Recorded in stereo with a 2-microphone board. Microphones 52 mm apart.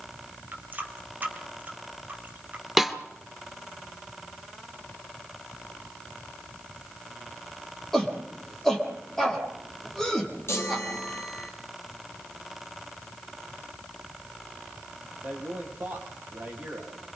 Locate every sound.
0.5 s a running tap: 35° right (ahead or behind), 2.5 m
2.8 s a snare drum: centre (ahead or behind), 1.5 m
7.9 s a shout: 5° left (ahead or behind), 6.5 m
10.5 s a chime: 55° left (ahead or behind), 4.5 m
15.2 s a man speaking: 35° right (ahead or behind), 7 m